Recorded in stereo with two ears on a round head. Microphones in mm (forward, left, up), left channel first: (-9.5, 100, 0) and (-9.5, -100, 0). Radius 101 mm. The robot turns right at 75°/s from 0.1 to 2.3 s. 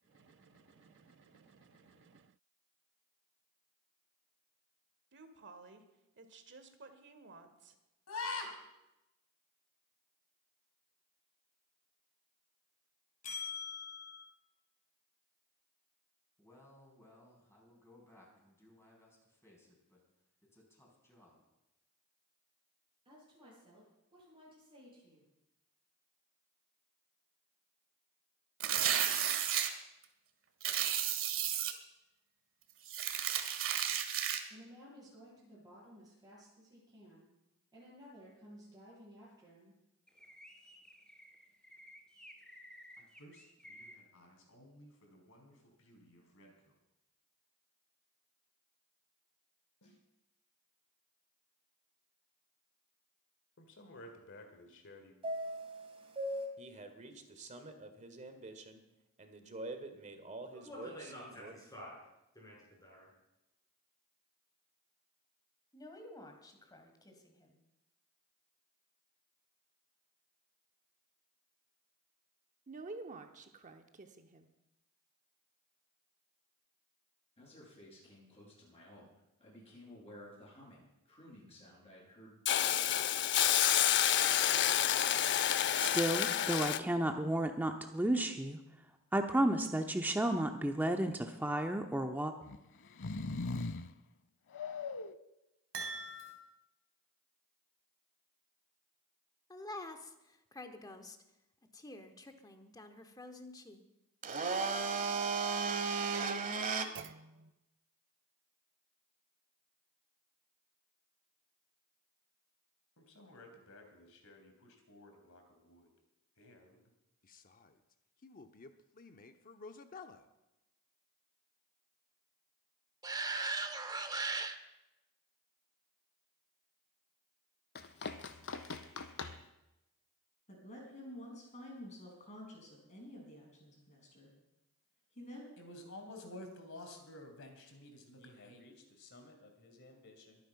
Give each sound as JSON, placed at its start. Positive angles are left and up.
{"t": 5.1, "sound": "a woman speaking", "side_deg": -55, "distance_m": 1.8}
{"t": 8.1, "sound": "a scream", "side_deg": 75, "distance_m": 3.5}
{"t": 13.2, "sound": "a bell", "side_deg": 35, "distance_m": 4.0}
{"t": 16.4, "sound": "a man speaking", "side_deg": 10, "distance_m": 4.5}
{"t": 23.1, "sound": "a woman speaking", "side_deg": -25, "distance_m": 9.0}
{"t": 28.6, "sound": "tearing paper", "side_deg": -65, "distance_m": 1.6}
{"t": 34.5, "sound": "a woman speaking", "side_deg": -15, "distance_m": 9.5}
{"t": 40.1, "sound": "a bird", "side_deg": 5, "distance_m": 2.5}
{"t": 43.0, "sound": "a man speaking", "side_deg": 65, "distance_m": 5.0}
{"t": 49.8, "sound": "a snare drum", "side_deg": 75, "distance_m": 6.0}
{"t": 53.6, "sound": "a man speaking", "side_deg": 60, "distance_m": 1.9}
{"t": 55.2, "sound": "a chime", "side_deg": -25, "distance_m": 2.0}
{"t": 56.6, "sound": "a man speaking", "side_deg": -35, "distance_m": 1.8}
{"t": 60.5, "sound": "a man speaking", "side_deg": 15, "distance_m": 6.5}
{"t": 65.7, "sound": "a woman speaking", "side_deg": 15, "distance_m": 2.5}
{"t": 72.7, "sound": "a woman speaking", "side_deg": -35, "distance_m": 0.8}
{"t": 77.4, "sound": "a man speaking", "side_deg": 30, "distance_m": 9.0}
{"t": 82.5, "sound": "a hiss", "side_deg": 55, "distance_m": 0.6}
{"t": 85.8, "sound": "a woman speaking", "side_deg": -10, "distance_m": 0.7}
{"t": 92.4, "sound": "snoring", "side_deg": 60, "distance_m": 0.6}
{"t": 95.7, "sound": "a chime", "side_deg": -55, "distance_m": 3.0}
{"t": 99.5, "sound": "a woman speaking", "side_deg": 15, "distance_m": 1.2}
{"t": 104.2, "sound": "a blender", "side_deg": -35, "distance_m": 1.3}
{"t": 107.0, "sound": "a clunk", "side_deg": -55, "distance_m": 0.6}
{"t": 113.0, "sound": "a man speaking", "side_deg": 70, "distance_m": 3.5}
{"t": 117.2, "sound": "a man speaking", "side_deg": 40, "distance_m": 0.8}
{"t": 123.0, "sound": "a shout", "side_deg": -20, "distance_m": 1.2}
{"t": 127.8, "sound": "running footsteps", "side_deg": 45, "distance_m": 1.2}
{"t": 130.5, "sound": "a woman speaking", "side_deg": 30, "distance_m": 5.5}
{"t": 135.6, "sound": "a man speaking", "side_deg": 65, "distance_m": 3.0}
{"t": 138.2, "sound": "a man speaking", "side_deg": 55, "distance_m": 3.0}